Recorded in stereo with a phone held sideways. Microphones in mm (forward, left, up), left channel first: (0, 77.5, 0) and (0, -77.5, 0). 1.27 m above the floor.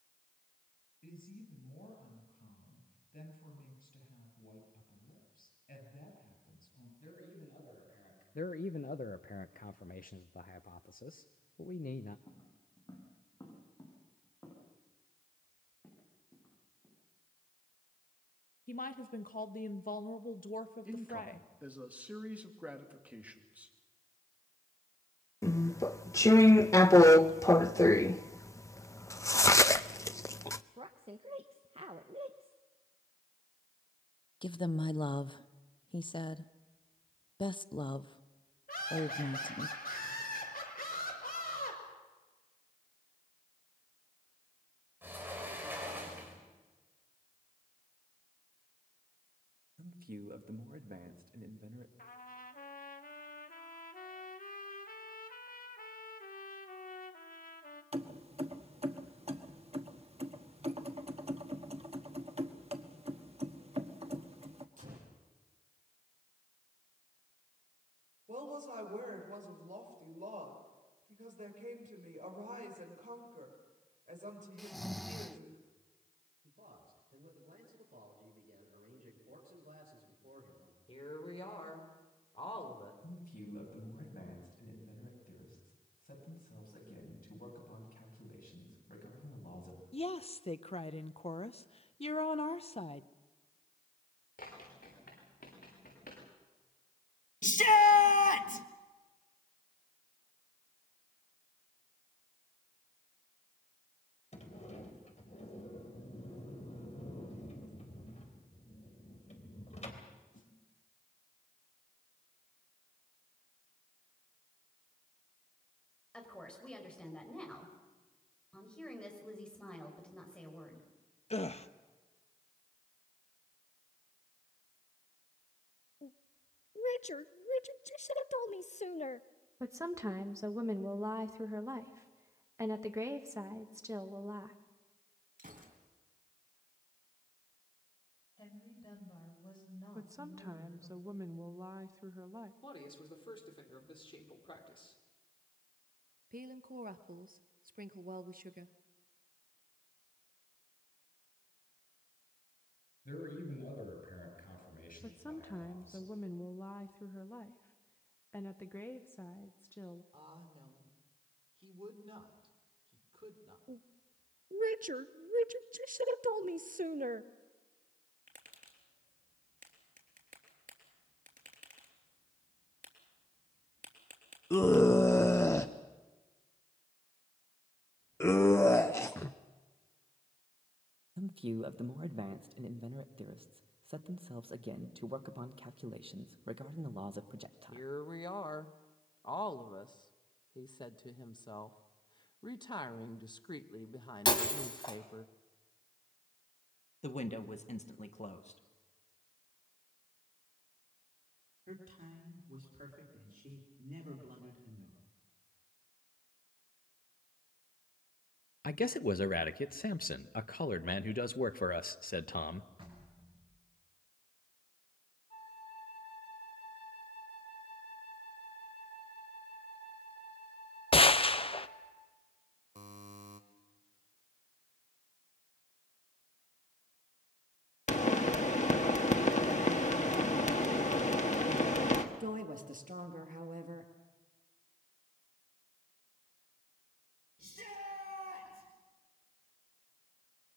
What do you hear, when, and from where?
1.0 s a woman speaking: 75° left (ahead or behind), 8.5 m
7.0 s a man speaking: 65° left (ahead or behind), 9 m
8.3 s a man speaking: 70° left (ahead or behind), 0.6 m
12.3 s footsteps: 35° left (ahead or behind), 5 m; by 16.9 s 15° left (ahead or behind), 11.5 m
18.7 s a woman speaking: 70° left (ahead or behind), 1.3 m
20.9 s a man speaking: 10° right (ahead or behind), 2.5 m
25.4 s chewing: 20° left (ahead or behind), 0.6 m
30.8 s a woman speaking: 40° right (ahead or behind), 0.8 m
34.4 s a woman speaking: 35° left (ahead or behind), 0.7 m
38.7 s laughter: 80° left, 6 m
45.0 s a sliding door: 15° right (ahead or behind), 6 m
49.8 s a man speaking: 85° right, 1.7 m
52.0 s a trumpet: 75° left (ahead or behind), 1.5 m
57.9 s keys jangling: 45° right (ahead or behind), 1.2 m
64.8 s a gunshot: 60° right (ahead or behind), 7.5 m
68.3 s a woman speaking: 60° right (ahead or behind), 5 m
74.6 s snoring: centre (ahead or behind), 0.6 m
76.4 s a man speaking: 80° right, 5.5 m
80.9 s a woman speaking: 40° left (ahead or behind), 3.5 m
83.0 s a man speaking: 75° left (ahead or behind), 9.5 m
89.9 s a woman speaking: 45° left (ahead or behind), 0.8 m
94.4 s running footsteps: 80° left, 8.5 m
97.4 s a shout: 60° left (ahead or behind), 1.3 m
104.3 s a sliding door: 50° left (ahead or behind), 3.5 m
110.3 s a snare drum: 60° left (ahead or behind), 1.9 m
116.1 s a woman speaking: 5° left (ahead or behind), 5.5 m
121.3 s a gasp: 45° left (ahead or behind), 0.8 m
126.0 s a woman speaking: 50° left (ahead or behind), 0.6 m
129.6 s a woman speaking: 20° right (ahead or behind), 1.7 m
135.4 s a gunshot: 70° right (ahead or behind), 3.5 m
138.4 s a woman speaking: 30° left (ahead or behind), 6 m
139.9 s a woman speaking: 20° right (ahead or behind), 1.1 m
142.6 s a man speaking: 35° left (ahead or behind), 3.5 m
146.3 s a woman speaking: 75° right (ahead or behind), 1.0 m
153.1 s a man speaking: 75° left (ahead or behind), 7.5 m
155.0 s a woman speaking: 15° left (ahead or behind), 1.0 m
160.1 s a woman speaking: 40° right (ahead or behind), 3 m
163.7 s a woman speaking: 65° right (ahead or behind), 0.7 m
168.3 s tapping: 70° right (ahead or behind), 3.5 m
174.5 s a scream: 20° left (ahead or behind), 0.7 m
181.2 s a man speaking: 40° right (ahead or behind), 1.2 m
187.7 s a woman speaking: 30° left (ahead or behind), 0.9 m
194.2 s breaking glass: 30° left (ahead or behind), 2 m
197.0 s a woman speaking: 50° left (ahead or behind), 1.4 m
201.7 s a man speaking: 70° right (ahead or behind), 3 m
208.6 s a man speaking: 80° left, 0.8 m
212.8 s knocking: 35° right (ahead or behind), 6 m
215.3 s a flute: 45° left (ahead or behind), 3.5 m
220.9 s a gunshot: 40° left (ahead or behind), 0.6 m
222.8 s a buzzer: 60° right (ahead or behind), 1.8 m
227.9 s a pop: 55° left (ahead or behind), 1.5 m
232.2 s a woman speaking: 65° right (ahead or behind), 1.7 m
237.4 s a shout: 85° right, 4.5 m